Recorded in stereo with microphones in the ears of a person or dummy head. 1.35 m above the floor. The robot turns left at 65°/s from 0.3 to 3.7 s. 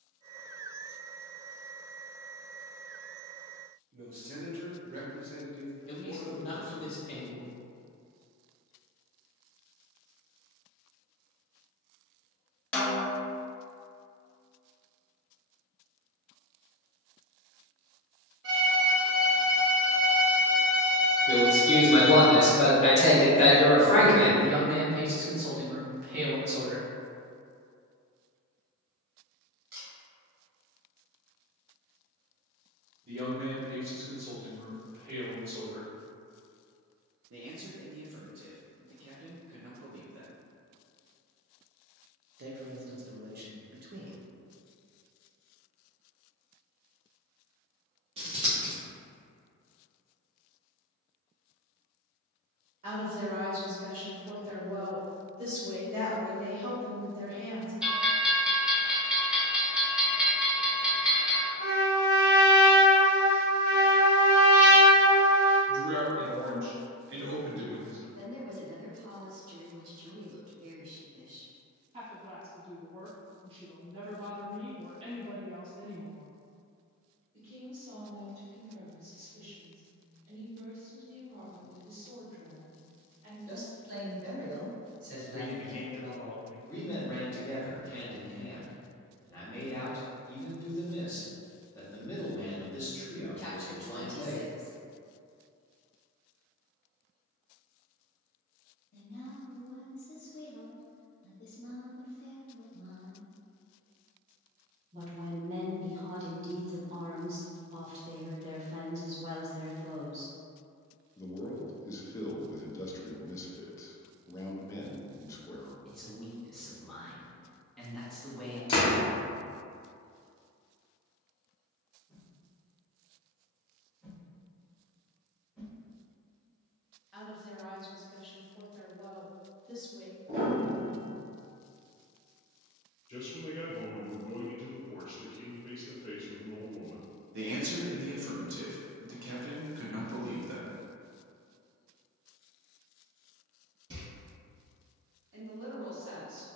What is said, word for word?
At least not for this king. You'll excuse my bluntness, but I take it that you're a frank man. The young man paced his consulting room, pale and disordered. The young man paced his consulting room, pale and disordered. They answered in the affirmative, but the captain could not believe them. Take, for instance, the relation between. Out of their eyes was gushing forth their woe. This way, that way, they helped them with their hands. Drew out an orange and opened it with wisdom. Then there was another pause, during which Julie looked very sheepish. Half a glass will do the work, and she will never bother me or anybody else anymore. The king saw no to confirm his suspicions, and he burst into the apartment with his sword drawn. And just plain burial, says Lady became troubled. The three men ran together, hand in hand, and I made out, even through the mist, that the middleman of this trio Chapter was twenty-six. And now was this wheel, and this man a fair man. But when men be hot in deeds of arms, oft favoured their friends as well as their foes. The world is filled with industrial misfits, round men in square. It's a weakness of mine, and that's the way I... Out of their eyes was gushing forth their woe. This way. Just when they got home and were going into the porch, they came face to face with an old woman. They answered in the affirmative, but the captain could not believe them. In the literal sense,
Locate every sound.
3.9 s a man speaking: 35° right (ahead or behind), 0.9 m
5.9 s a man speaking: 30° left (ahead or behind), 0.5 m
12.7 s a snare drum: 5° left (ahead or behind), 0.7 m
18.4 s a violin: 70° right (ahead or behind), 1.3 m
21.3 s a man speaking: 45° left (ahead or behind), 0.9 m
24.4 s a man speaking: 50° right (ahead or behind), 1.0 m
29.7 s a camera shutter: 55° right (ahead or behind), 1.1 m
33.0 s a man speaking: 40° right (ahead or behind), 1.5 m
37.3 s a man speaking: 70° right (ahead or behind), 0.6 m
42.4 s a man speaking: 45° right (ahead or behind), 0.6 m
48.2 s scissors: 25° right (ahead or behind), 0.6 m
52.8 s a woman speaking: 40° right (ahead or behind), 1.6 m
57.8 s a bell: 10° right (ahead or behind), 0.8 m
61.6 s a trumpet: 60° right (ahead or behind), 1.6 m
65.7 s a man speaking: 55° right (ahead or behind), 0.7 m
68.1 s a woman speaking: 75° right (ahead or behind), 0.9 m
71.9 s a woman speaking: 40° right (ahead or behind), 1.4 m
77.3 s a woman speaking: 35° right (ahead or behind), 1.7 m
83.5 s a man speaking: 55° right (ahead or behind), 1.8 m
85.1 s a man speaking: 45° left (ahead or behind), 0.6 m
86.7 s a man speaking: 20° left (ahead or behind), 1.0 m
93.4 s a woman speaking: 20° left (ahead or behind), 0.8 m
98.9 s a woman speaking: 60° left (ahead or behind), 0.9 m
104.9 s a woman speaking: 50° right (ahead or behind), 1.2 m
111.2 s a man speaking: 15° left (ahead or behind), 0.5 m
115.8 s a man speaking: 10° left (ahead or behind), 0.9 m
118.7 s a door slam: 40° left (ahead or behind), 0.7 m
122.1 s a whoosh: centre (ahead or behind), 1.2 m
127.1 s a woman speaking: 5° right (ahead or behind), 1.1 m
130.3 s a piano: 45° right (ahead or behind), 1.1 m
133.1 s a man speaking: 40° left (ahead or behind), 1.5 m
137.3 s a man speaking: 60° right (ahead or behind), 0.8 m
143.9 s a door slam: 35° right (ahead or behind), 1.3 m
145.3 s a woman speaking: 75° right (ahead or behind), 1.5 m